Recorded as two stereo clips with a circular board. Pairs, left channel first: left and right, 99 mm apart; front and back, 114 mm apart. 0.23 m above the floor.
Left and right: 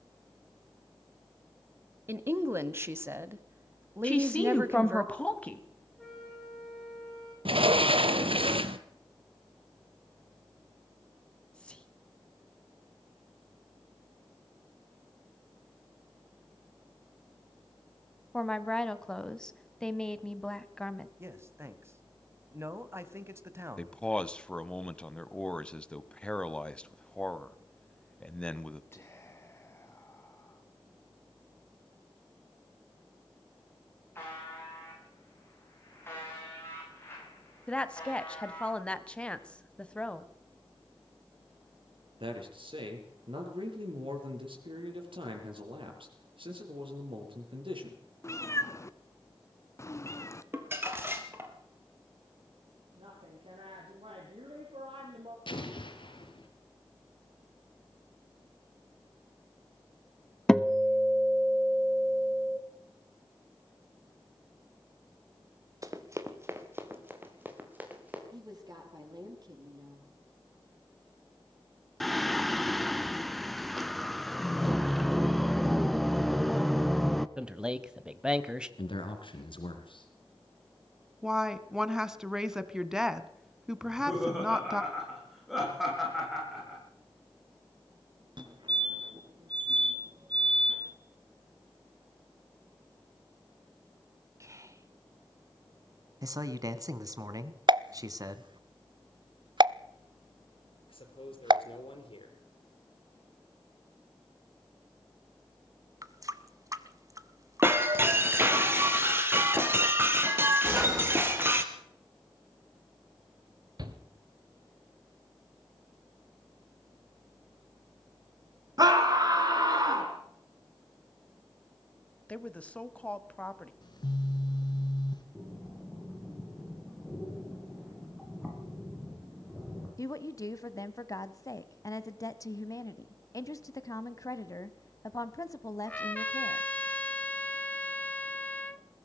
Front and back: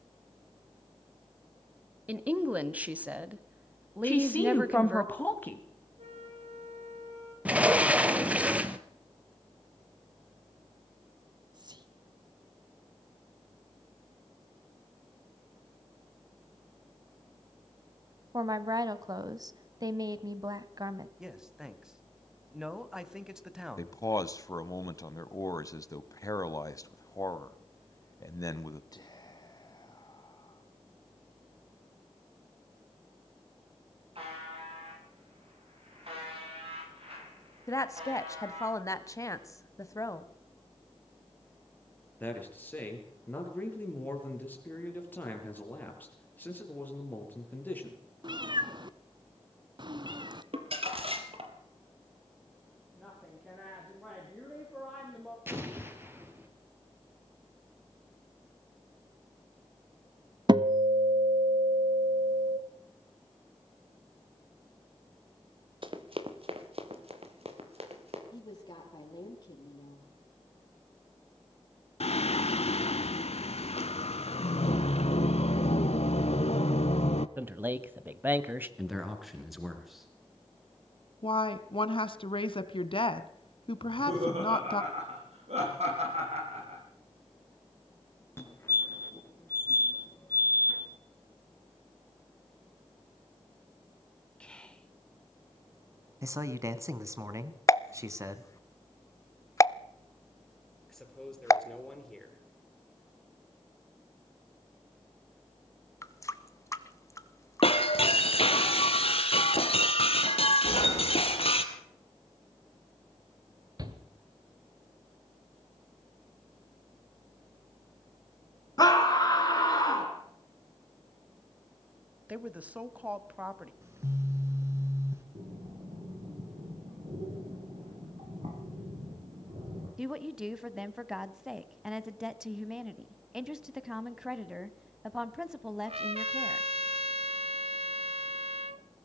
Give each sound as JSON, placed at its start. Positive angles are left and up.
{"t": 2.1, "sound": "a woman speaking", "azimuth_deg": -120, "distance_m": 1.1}
{"t": 4.0, "sound": "a woman speaking", "azimuth_deg": 40, "distance_m": 1.4}
{"t": 6.0, "sound": "a flute", "azimuth_deg": 175, "distance_m": 6.0}
{"t": 7.5, "sound": "a sliding door", "azimuth_deg": -100, "distance_m": 1.1}
{"t": 11.5, "sound": "whispering", "azimuth_deg": 165, "distance_m": 1.9}
{"t": 18.3, "sound": "a woman speaking", "azimuth_deg": 165, "distance_m": 1.2}
{"t": 21.2, "sound": "a man speaking", "azimuth_deg": -100, "distance_m": 1.5}
{"t": 23.8, "sound": "a man speaking", "azimuth_deg": 20, "distance_m": 1.1}
{"t": 28.9, "sound": "whispering", "azimuth_deg": 40, "distance_m": 1.4}
{"t": 34.1, "sound": "a buzzer", "azimuth_deg": 155, "distance_m": 9.5}
{"t": 37.7, "sound": "a woman speaking", "azimuth_deg": 25, "distance_m": 1.2}
{"t": 42.2, "sound": "a man speaking", "azimuth_deg": -70, "distance_m": 5.5}
{"t": 48.2, "sound": "a cat meowing", "azimuth_deg": 145, "distance_m": 1.0}
{"t": 50.5, "sound": "crumpling", "azimuth_deg": -155, "distance_m": 3.5}
{"t": 53.0, "sound": "a woman speaking", "azimuth_deg": -90, "distance_m": 5.5}
{"t": 55.5, "sound": "an explosion", "azimuth_deg": 115, "distance_m": 3.5}
{"t": 60.5, "sound": "a guitar", "azimuth_deg": 170, "distance_m": 1.0}
{"t": 65.8, "sound": "running footsteps", "azimuth_deg": -140, "distance_m": 2.0}
{"t": 68.3, "sound": "a woman speaking", "azimuth_deg": -50, "distance_m": 6.0}
{"t": 72.0, "sound": "singing", "azimuth_deg": 0, "distance_m": 0.7}
{"t": 77.4, "sound": "a man speaking", "azimuth_deg": -155, "distance_m": 1.2}
{"t": 78.8, "sound": "a man speaking", "azimuth_deg": 95, "distance_m": 3.0}
{"t": 81.2, "sound": "a woman speaking", "azimuth_deg": -5, "distance_m": 1.6}
{"t": 83.8, "sound": "laughter", "azimuth_deg": 180, "distance_m": 10.0}
{"t": 88.4, "sound": "a fire alarm", "azimuth_deg": -65, "distance_m": 5.0}
{"t": 94.4, "sound": "whispering", "azimuth_deg": -75, "distance_m": 1.8}
{"t": 96.2, "sound": "a man speaking", "azimuth_deg": -125, "distance_m": 1.6}
{"t": 97.7, "sound": "a pop", "azimuth_deg": -60, "distance_m": 0.5}
{"t": 100.9, "sound": "a man speaking", "azimuth_deg": 85, "distance_m": 5.0}
{"t": 106.0, "sound": "a running tap", "azimuth_deg": -50, "distance_m": 1.3}
{"t": 107.6, "sound": "breaking glass", "azimuth_deg": -25, "distance_m": 2.0}
{"t": 110.6, "sound": "an explosion", "azimuth_deg": -10, "distance_m": 5.0}
{"t": 113.8, "sound": "a shout", "azimuth_deg": -130, "distance_m": 3.5}
{"t": 118.8, "sound": "a scream", "azimuth_deg": -50, "distance_m": 3.5}
{"t": 122.3, "sound": "a woman speaking", "azimuth_deg": 130, "distance_m": 1.0}
{"t": 123.8, "sound": "a phone buzzing", "azimuth_deg": 120, "distance_m": 2.5}
{"t": 125.3, "sound": "breathing", "azimuth_deg": 180, "distance_m": 7.0}
{"t": 130.0, "sound": "a woman speaking", "azimuth_deg": 100, "distance_m": 1.1}
{"t": 135.9, "sound": "a trumpet", "azimuth_deg": 160, "distance_m": 0.8}